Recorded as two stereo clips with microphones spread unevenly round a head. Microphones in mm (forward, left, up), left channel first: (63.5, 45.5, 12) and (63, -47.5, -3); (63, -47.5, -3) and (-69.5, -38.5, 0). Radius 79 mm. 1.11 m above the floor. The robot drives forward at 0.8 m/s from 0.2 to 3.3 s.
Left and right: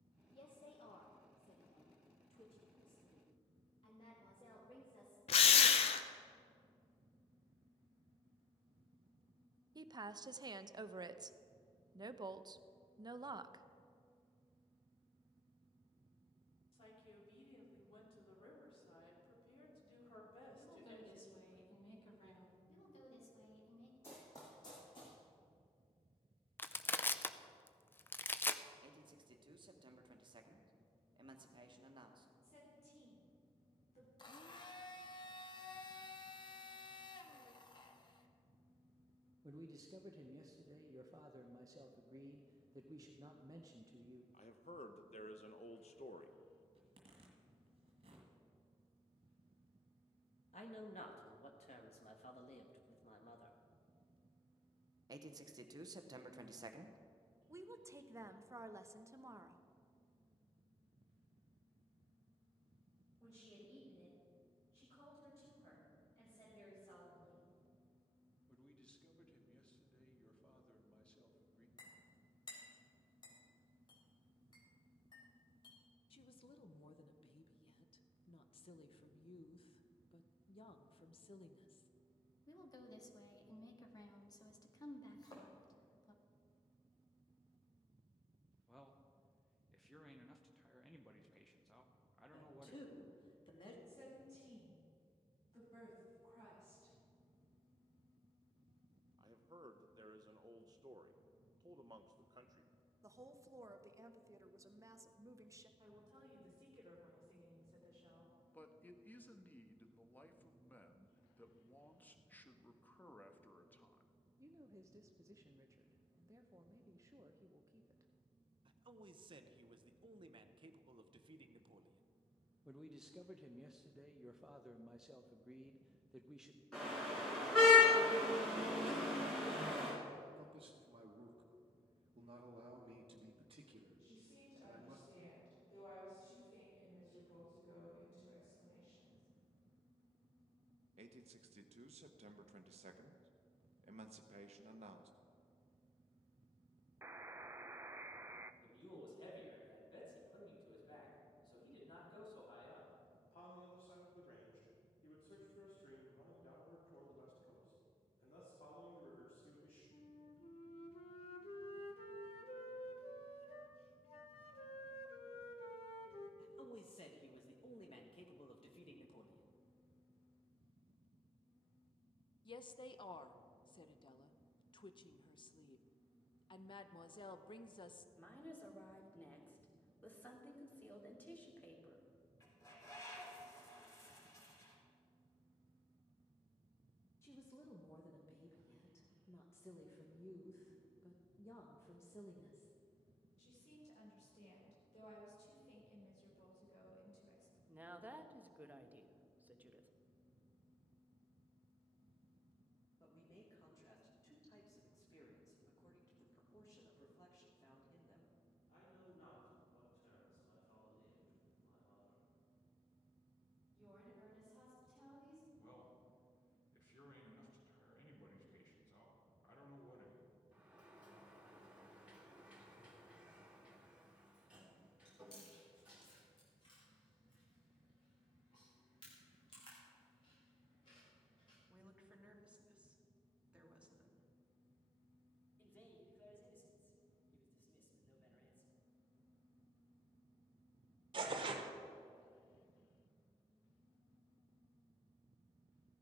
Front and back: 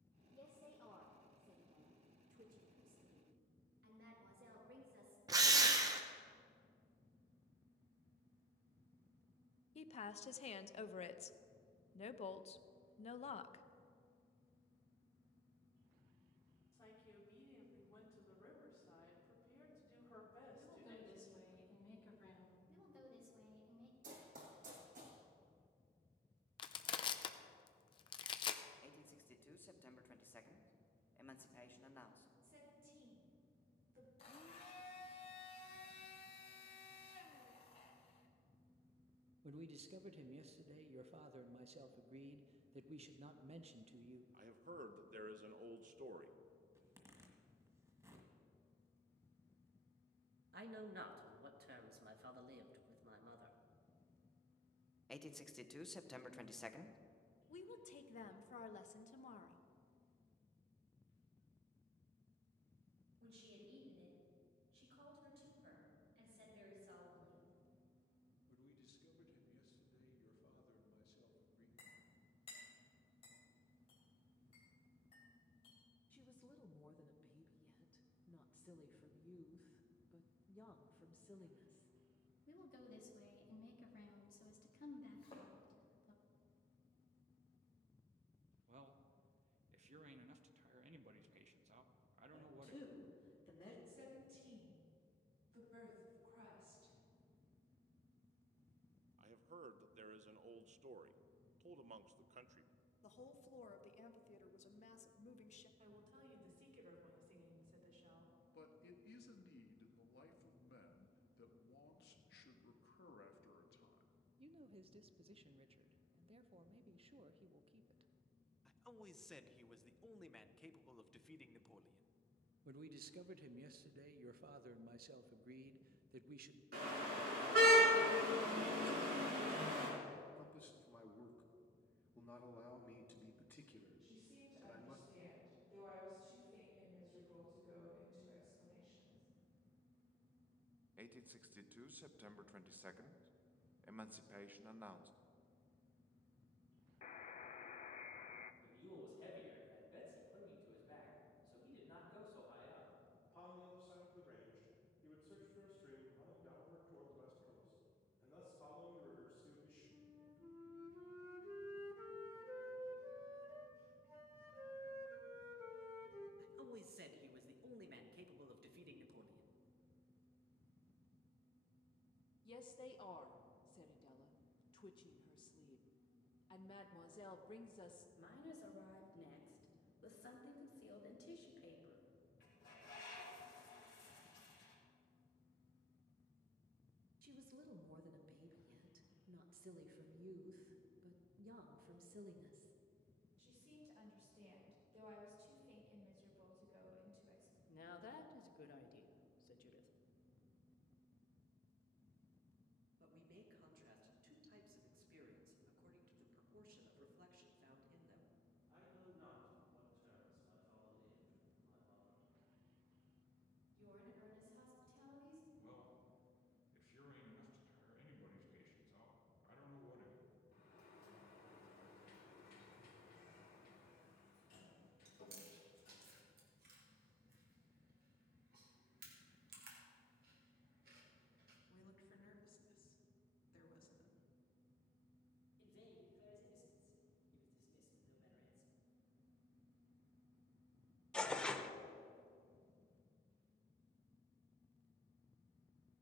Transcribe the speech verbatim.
Yes, they are, said Helen, twitching her sleeve. And Mademoiselle brings us... He passed his hand over it. No bolt, no lock. Psyche obediently went to the riverside, prepared to do her best we'll to go this way and make a round. We will go this way and make... eighteen sixty-two, September twenty-second. Emancipation announced. seventeen. The... When we discovered him yesterday, your father and myself agreed that we should not mention to you... I have heard that there is an old story. I know not on what terms my father lived with my mother. eighteen sixty-two, September twenty-second. We will take them for our lesson tomorrow. When she had eaten it, she called her to her and said very solemnly, when we discovered him yesterday, your father and myself agreed. She was little more than a baby yet, not silly from youth, but young from silliness. We will go this way and make a round so as to come back to it. But... Well, if sure ain't enough to tire anybody's patience out. I don't know what Two, it... the med seventeen, the birth of Christ. I have heard that there is an old story, told amongst the country. The whole floor of the amphitheater was a mass of moving shapes. I will tell you the secret of my singing, said the shell. But it is indeed the life of men that wants should recur after a time. You know his disposition, Richard, and therefore may be sure he will keep it. I always said he was the only man capable of defeating Napoleon. When we discovered him yesterday, your father and myself agreed that we should... The purpose of my work will not allow me to be particular. She seemed to understand, though I was too faint and miserable to go into explanations. eighteen sixty-two, September twenty-second. Emancipation announced. The mule was heavier, and Betsy clinging to his back, so he did not go so high up. Upon the other side of the range, he would search for a stream running downward toward the west coast, and thus following the river, he would be sh- I always said he was the only man capable of defeating Napoleon. Yes, they are, said Adela, twitching her sleeve. And Mademoiselle brings us... Miners arrived next, with something concealed in tissue paper. She was little more than a baby yet, not silly from youth, but young from silliness. She seemed to understand, though I was too faint and miserable to go into it. Now that is a good idea, said Judith. But we may contrast two types of experience according to the proportion of reflection found in them. I know not what terms my father lived with my mother. You're in earnest hospitalities? Well, if you're ain't enough to tire anybody's patience out, I don't know what it is. We looked for nervousness. There was none. In vain he declared his innocence. He was dismissed with no better answer.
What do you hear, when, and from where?
0.3 s a woman speaking: 55° left, 1.3 m; by 5.2 s 150° left, 2 m
5.3 s a drill: 110° left, 0.6 m
9.8 s a woman speaking: 45° right, 0.6 m
16.7 s a woman speaking: 70° left, 3.5 m
20.6 s a woman speaking: 65° left, 4 m
22.7 s a woman speaking: 95° left, 3.5 m
24.0 s running footsteps: 155° left, 2.5 m; by 25.2 s 135° left, 3 m
26.6 s crushing: 20° left, 0.6 m
28.8 s a man speaking: 75° right, 1.3 m
32.4 s a woman speaking: 135° left, 4 m
34.2 s a blender: 55° left, 1.1 m
39.4 s a man speaking: 145° right, 0.6 m
44.3 s a man speaking: 130° left, 0.6 m
46.8 s a zipper: 115° right, 1.8 m
50.5 s a man speaking: 140° left, 1.0 m
55.1 s a man speaking: 90° right, 0.9 m
57.5 s a woman speaking: 35° right, 0.9 m
63.2 s a woman speaking: 160° left, 6 m
68.5 s a man speaking: 10° left, 2 m
71.8 s a clink: 55° left, 3.5 m
76.1 s a woman speaking: 75° left, 0.9 m
82.5 s a woman speaking: 40° left, 1.8 m
85.1 s a thud: 55° left, 3 m
88.7 s a man speaking: 175° right, 0.8 m
92.3 s a man speaking: 55° left, 2.5 m
93.8 s a woman speaking: 155° left, 6 m
99.2 s a man speaking: 150° right, 0.5 m
103.0 s a woman speaking: 35° right, 1.1 m
105.8 s a woman speaking: 160° right, 3 m
108.5 s a man speaking: 15° left, 1.2 m
114.4 s a woman speaking: 145° right, 0.7 m
118.7 s a man speaking: 90° right, 0.7 m
122.7 s a man speaking: 175° right, 0.6 m
126.7 s a car horn: 175° left, 5.5 m
130.4 s a man speaking: 75° right, 1.2 m
134.0 s a woman speaking: 90° left, 4.5 m
141.0 s a man speaking: 105° right, 0.9 m
147.0 s a buzzer: 35° right, 0.6 m
148.6 s a man speaking: 60° left, 6 m
153.2 s a man speaking: 75° left, 2.5 m
159.9 s a flute: 100° left, 1.1 m
166.4 s a man speaking: 145° left, 1.1 m
172.4 s a woman speaking: 55° left, 0.8 m
178.2 s a woman speaking: 20° left, 3 m
182.4 s a bird: 40° left, 4 m
187.2 s a woman speaking: 165° left, 1.1 m
193.4 s a woman speaking: 120° left, 3.5 m
197.7 s a woman speaking: 20° right, 1.2 m
203.0 s a man speaking: 160° left, 1.7 m
208.7 s a man speaking: 110° left, 3 m
213.7 s a woman speaking: straight behind, 4.5 m
215.6 s a man speaking: 40° left, 3 m
220.5 s a sliding door: 15° right, 3 m
225.1 s chewing: 150° left, 2 m
231.7 s a woman speaking: 15° right, 2.5 m
235.6 s a man speaking: 20° left, 3 m
241.1 s tearing paper: 85° right, 1.0 m